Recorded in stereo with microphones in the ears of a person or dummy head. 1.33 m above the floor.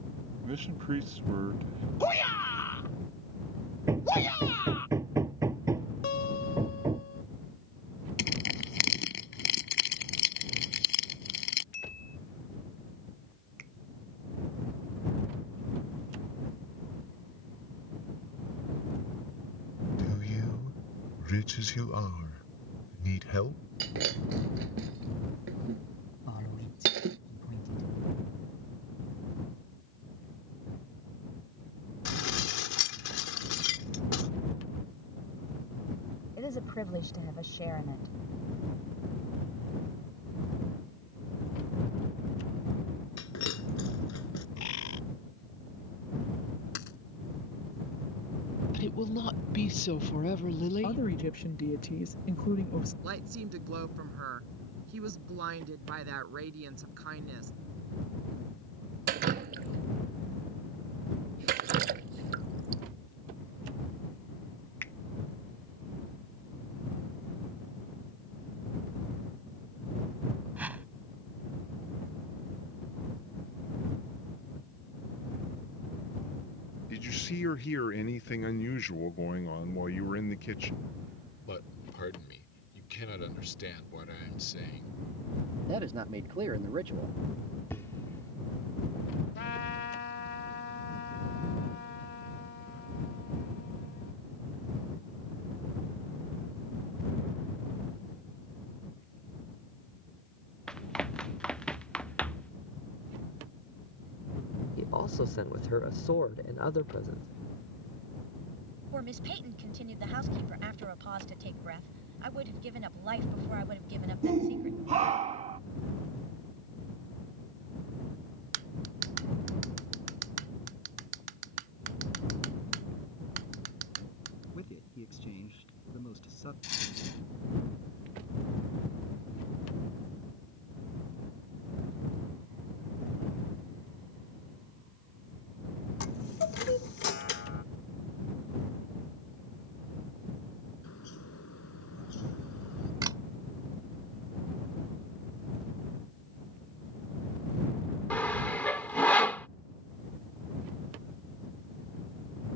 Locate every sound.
0.4 s a man speaking: 35° right (ahead or behind)
2.0 s a shout: 15° left (ahead or behind)
3.9 s hammering: 15° right (ahead or behind)
6.0 s a guitar: 50° left (ahead or behind)
8.2 s crushing: 60° left (ahead or behind)
11.7 s a bell: 50° left (ahead or behind)
13.6 s a finger snap: 50° right (ahead or behind)
20.0 s a man speaking: 70° left (ahead or behind)
23.8 s breaking glass: 75° right (ahead or behind)
26.3 s a man speaking: 65° left (ahead or behind)
32.0 s dishes clattering: 70° left (ahead or behind)
36.4 s a woman speaking: 20° left (ahead or behind)
43.2 s breaking glass: 80° left
44.6 s a bird: 75° left (ahead or behind)
46.8 s a dropped coin: 60° left (ahead or behind)
48.7 s a woman speaking: 40° left (ahead or behind)
50.8 s a woman speaking: 45° left (ahead or behind)
53.0 s a woman speaking: 70° right (ahead or behind)
59.1 s dripping: 55° right (ahead or behind)
64.8 s a finger snap: 10° left (ahead or behind)
70.6 s a whoosh: 10° right (ahead or behind)
76.9 s a man speaking: 55° left (ahead or behind)
81.5 s a man speaking: 60° left (ahead or behind)
85.7 s a man speaking: 35° right (ahead or behind)
87.7 s an explosion: 15° left (ahead or behind)
89.3 s a trumpet: 60° left (ahead or behind)
100.7 s running footsteps: 5° left (ahead or behind)
104.8 s a man speaking: 65° left (ahead or behind)
108.9 s a woman speaking: 65° right (ahead or behind)
114.2 s a shout: 30° right (ahead or behind)
118.5 s cutlery clinking: 50° right (ahead or behind)
124.5 s a man speaking: 30° left (ahead or behind)
126.6 s a rattle: 70° left (ahead or behind)
136.0 s a chime: 55° left (ahead or behind)
140.8 s a bird: 80° left
143.0 s a camera shutter: 20° right (ahead or behind)
148.1 s sawing: 10° left (ahead or behind)